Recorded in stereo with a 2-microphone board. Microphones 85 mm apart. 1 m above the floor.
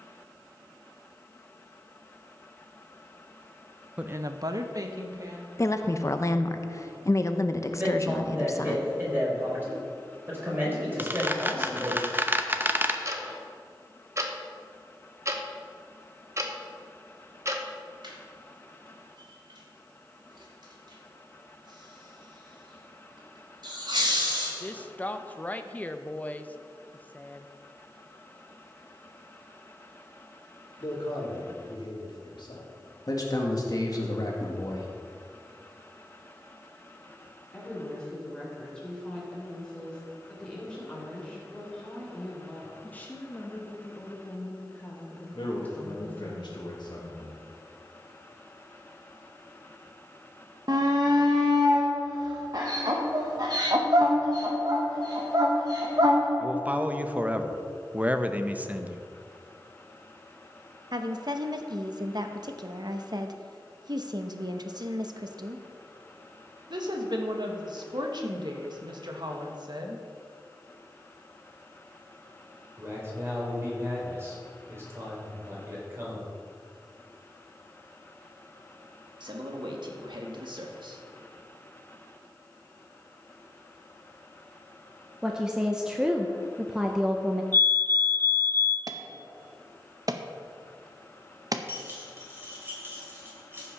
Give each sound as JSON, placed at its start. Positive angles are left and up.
{"t": 4.0, "sound": "a woman speaking", "side_deg": -15, "distance_m": 0.6}
{"t": 5.6, "sound": "a woman speaking", "side_deg": 35, "distance_m": 0.6}
{"t": 7.8, "sound": "a man speaking", "side_deg": -25, "distance_m": 4.5}
{"t": 11.0, "sound": "a squeak", "side_deg": -25, "distance_m": 0.7}
{"t": 13.1, "sound": "ticking", "side_deg": -40, "distance_m": 1.0}
{"t": 18.0, "sound": "laughter", "side_deg": -65, "distance_m": 3.0}
{"t": 24.6, "sound": "a woman speaking", "side_deg": 20, "distance_m": 0.5}
{"t": 30.8, "sound": "a man speaking", "side_deg": 65, "distance_m": 2.0}
{"t": 33.1, "sound": "a man speaking", "side_deg": 50, "distance_m": 1.9}
{"t": 37.5, "sound": "a woman speaking", "side_deg": 10, "distance_m": 3.0}
{"t": 42.8, "sound": "a woman speaking", "side_deg": 20, "distance_m": 1.6}
{"t": 45.3, "sound": "a man speaking", "side_deg": 65, "distance_m": 1.4}
{"t": 50.7, "sound": "a shout", "side_deg": -50, "distance_m": 1.1}
{"t": 56.4, "sound": "a man speaking", "side_deg": -15, "distance_m": 0.7}
{"t": 60.9, "sound": "a woman speaking", "side_deg": -55, "distance_m": 0.9}
{"t": 66.7, "sound": "a woman speaking", "side_deg": -60, "distance_m": 1.5}
{"t": 72.8, "sound": "a man speaking", "side_deg": -35, "distance_m": 4.0}
{"t": 79.2, "sound": "a man speaking", "side_deg": -70, "distance_m": 1.6}
{"t": 85.2, "sound": "a woman speaking", "side_deg": -10, "distance_m": 0.7}
{"t": 87.5, "sound": "a fire alarm", "side_deg": 25, "distance_m": 1.3}
{"t": 88.9, "sound": "an alarm", "side_deg": -50, "distance_m": 0.6}
{"t": 91.7, "sound": "keys jangling", "side_deg": -30, "distance_m": 3.0}